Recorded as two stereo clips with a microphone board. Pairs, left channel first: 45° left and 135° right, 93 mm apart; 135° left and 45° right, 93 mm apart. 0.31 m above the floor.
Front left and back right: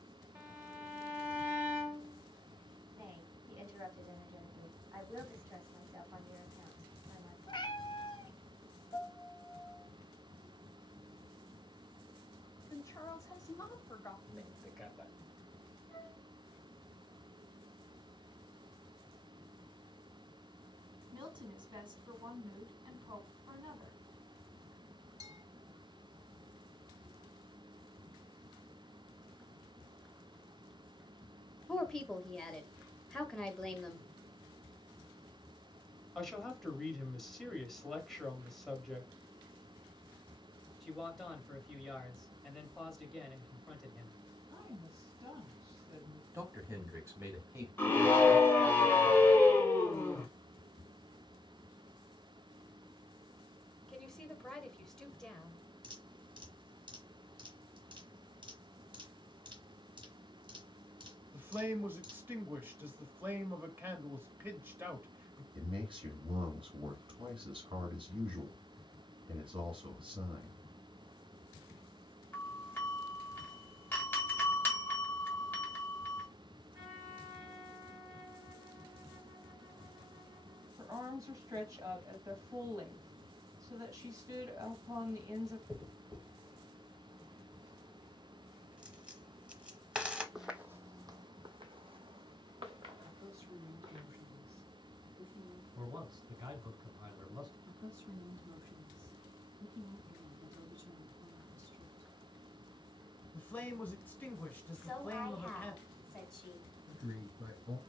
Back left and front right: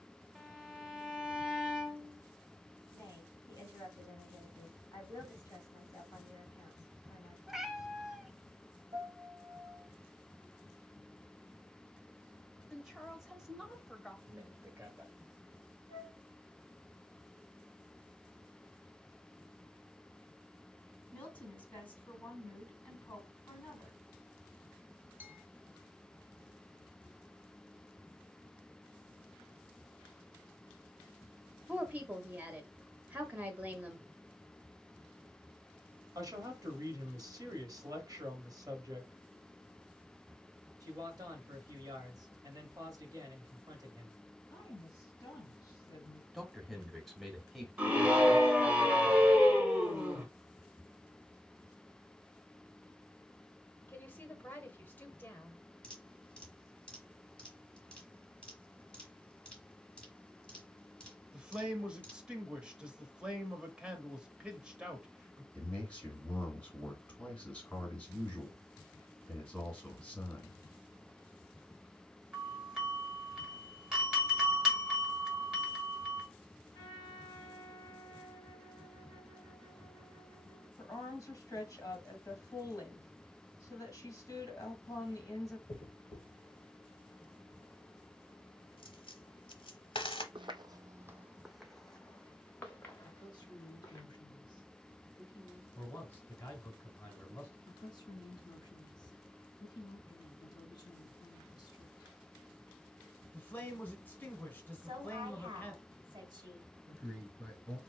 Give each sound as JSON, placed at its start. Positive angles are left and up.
{"t": 0.3, "sound": "a violin", "azimuth_deg": -105, "distance_m": 0.8}
{"t": 2.9, "sound": "a woman speaking", "azimuth_deg": 180, "distance_m": 2.0}
{"t": 7.5, "sound": "a cat meowing", "azimuth_deg": 40, "distance_m": 0.7}
{"t": 8.9, "sound": "a piano", "azimuth_deg": 5, "distance_m": 1.4}
{"t": 12.7, "sound": "a woman speaking", "azimuth_deg": 40, "distance_m": 1.0}
{"t": 14.3, "sound": "a man speaking", "azimuth_deg": -45, "distance_m": 0.9}
{"t": 15.9, "sound": "a flute", "azimuth_deg": -20, "distance_m": 1.3}
{"t": 21.1, "sound": "a woman speaking", "azimuth_deg": -155, "distance_m": 3.0}
{"t": 25.2, "sound": "a bell", "azimuth_deg": -110, "distance_m": 0.7}
{"t": 31.7, "sound": "a woman speaking", "azimuth_deg": -25, "distance_m": 0.8}
{"t": 36.1, "sound": "a woman speaking", "azimuth_deg": -40, "distance_m": 1.2}
{"t": 40.8, "sound": "a man speaking", "azimuth_deg": -40, "distance_m": 1.1}
{"t": 44.5, "sound": "a woman speaking", "azimuth_deg": 175, "distance_m": 3.0}
{"t": 46.3, "sound": "a man speaking", "azimuth_deg": -135, "distance_m": 1.5}
{"t": 47.8, "sound": "a scream", "azimuth_deg": 15, "distance_m": 1.1}
{"t": 53.9, "sound": "a woman speaking", "azimuth_deg": 120, "distance_m": 0.9}
{"t": 55.8, "sound": "dripping", "azimuth_deg": -145, "distance_m": 1.5}
{"t": 61.3, "sound": "a man speaking", "azimuth_deg": -110, "distance_m": 1.0}
{"t": 65.5, "sound": "a man speaking", "azimuth_deg": -150, "distance_m": 2.5}
{"t": 72.3, "sound": "a doorbell", "azimuth_deg": 30, "distance_m": 1.6}
{"t": 76.7, "sound": "a trumpet", "azimuth_deg": 175, "distance_m": 1.7}
{"t": 80.8, "sound": "a woman speaking", "azimuth_deg": 180, "distance_m": 1.6}
{"t": 85.7, "sound": "a dropped coin", "azimuth_deg": 145, "distance_m": 0.7}
{"t": 90.3, "sound": "footsteps", "azimuth_deg": -50, "distance_m": 0.5}
{"t": 93.0, "sound": "a woman speaking", "azimuth_deg": 175, "distance_m": 3.0}
{"t": 95.8, "sound": "a man speaking", "azimuth_deg": -165, "distance_m": 2.0}
{"t": 97.7, "sound": "a woman speaking", "azimuth_deg": 175, "distance_m": 2.5}
{"t": 103.3, "sound": "a man speaking", "azimuth_deg": 95, "distance_m": 1.1}
{"t": 104.7, "sound": "a woman speaking", "azimuth_deg": -30, "distance_m": 2.0}
{"t": 106.9, "sound": "a man speaking", "azimuth_deg": -140, "distance_m": 2.0}